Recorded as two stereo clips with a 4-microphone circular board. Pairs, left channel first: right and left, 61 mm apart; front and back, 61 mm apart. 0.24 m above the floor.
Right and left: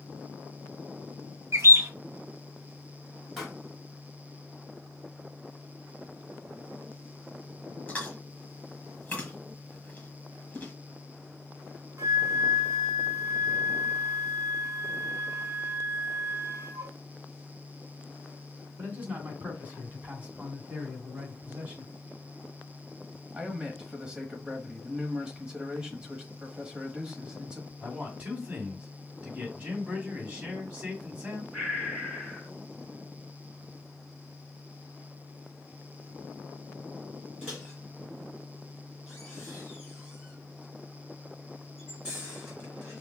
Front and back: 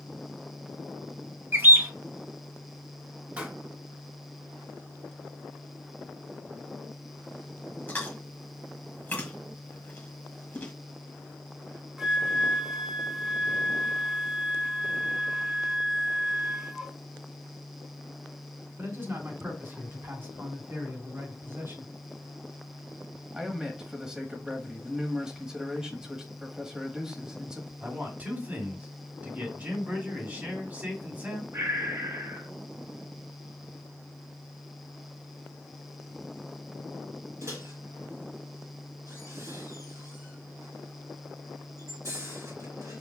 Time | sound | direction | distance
1.5 | a bird | 130° left | 0.8 m
3.4 | a pop | 175° left | 1.7 m
7.9 | chewing | 40° right | 1.4 m
12.0 | a flute | 100° left | 1.0 m
18.8 | a man speaking | 150° left | 2.5 m
23.3 | a man speaking | 130° left | 1.1 m
27.8 | a man speaking | 145° left | 1.9 m
31.5 | breathing | 175° left | 2.0 m
37.4 | a microwave | 170° left | 3 m